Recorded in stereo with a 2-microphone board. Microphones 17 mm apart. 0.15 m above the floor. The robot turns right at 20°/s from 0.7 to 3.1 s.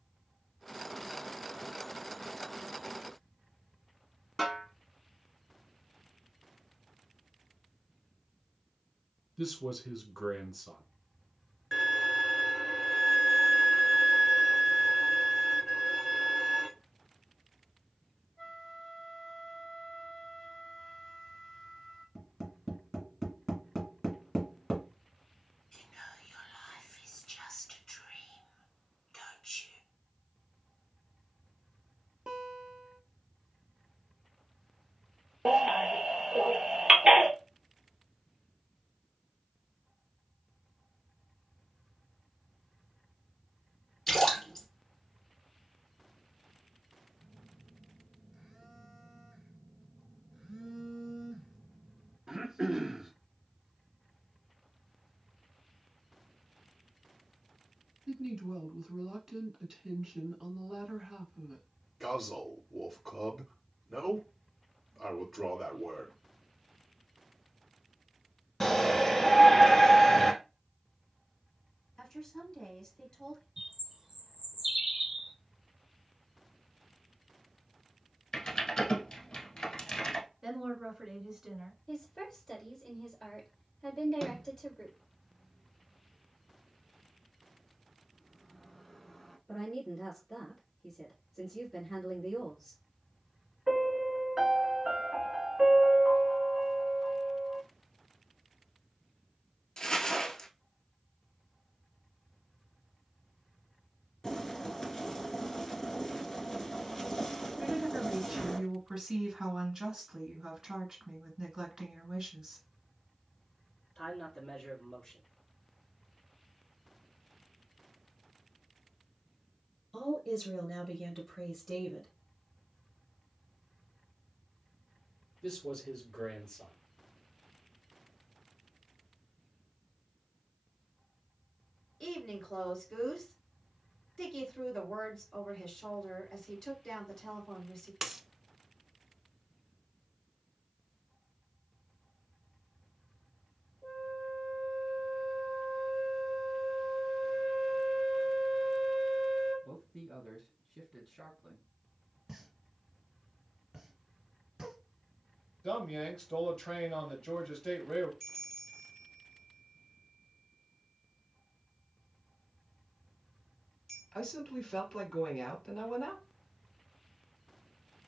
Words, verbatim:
This was his grandson. Sydney dwelled with reluctant attention on the latter half of it. Guzzle, wolf cub. No? I withdraw that word. After some days, they told him. Then Lord Rufford ate his dinner. His first studies in his art had been directed to Ruth. But I needn't ask that, he said, since you've been handling the oars. At a reach here, you will perceive how unjustly you have charged me with neglecting your wishes. Time not the measure of motion. All Israel now began to praise David. This was his grandson. Evening clothes, Goose. Dicky threw the words over his shoulder as he took down the telephone receiver. Both the others shifted sharply. Dumb Yank stole a train on the Georgia State Railroad. I simply felt like going out, and I went out.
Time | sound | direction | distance
4.4 | a snare drum | 10° left (ahead or behind) | 1.4 m
9.4 | a man speaking | 5° right (ahead or behind) | 1.2 m
11.7 | a violin | 5° right (ahead or behind) | 0.9 m
18.4 | a flute | 20° left (ahead or behind) | 1.8 m
22.1 | tapping | 25° left (ahead or behind) | 1.4 m
25.7 | whispering | 25° left (ahead or behind) | 1.9 m
32.3 | a guitar | 60° right (ahead or behind) | 0.6 m
35.5 | a baby crying | 65° right (ahead or behind) | 0.8 m
44.1 | a splash | 20° left (ahead or behind) | 2 m
47.2 | a phone buzzing | 35° right (ahead or behind) | 2.0 m
52.3 | throat clearing | 35° right (ahead or behind) | 0.7 m
58.1 | a woman speaking | 35° right (ahead or behind) | 1.3 m
62.0 | a man speaking | 5° left (ahead or behind) | 1.6 m
68.6 | a shout | 25° left (ahead or behind) | 1.1 m
72.0 | a woman speaking | 30° left (ahead or behind) | 2.5 m
73.6 | a bird | 50° right (ahead or behind) | 1.0 m
78.3 | typing on a keyboard | 55° left (ahead or behind) | 0.9 m
80.4 | a woman speaking | 25° right (ahead or behind) | 1.8 m
81.9 | a woman speaking | 30° left (ahead or behind) | 2.5 m
84.2 | a sliding door | 15° left (ahead or behind) | 0.6 m
89.5 | a woman speaking | 20° left (ahead or behind) | 2 m
93.7 | a piano | 30° right (ahead or behind) | 1.4 m
99.8 | crumpling | 50° left (ahead or behind) | 0.6 m
104.2 | boiling | 25° left (ahead or behind) | 1.1 m
107.6 | a woman speaking | 35° right (ahead or behind) | 1.8 m
114.0 | a man speaking | 45° left (ahead or behind) | 2 m
119.9 | a woman speaking | 10° left (ahead or behind) | 1.8 m
125.4 | a man speaking | 40° left (ahead or behind) | 2.5 m
132.0 | a woman speaking | 30° left (ahead or behind) | 2 m
138.0 | a dropped coin | 15° right (ahead or behind) | 0.6 m
143.8 | a flute | 20° left (ahead or behind) | 1.4 m
149.7 | a man speaking | 5° left (ahead or behind) | 1.9 m
152.3 | a pop | 45° right (ahead or behind) | 1.7 m
155.6 | a man speaking | 40° left (ahead or behind) | 2.5 m
158.2 | a bell | 15° left (ahead or behind) | 1.8 m
164.1 | a woman speaking | 45° left (ahead or behind) | 2 m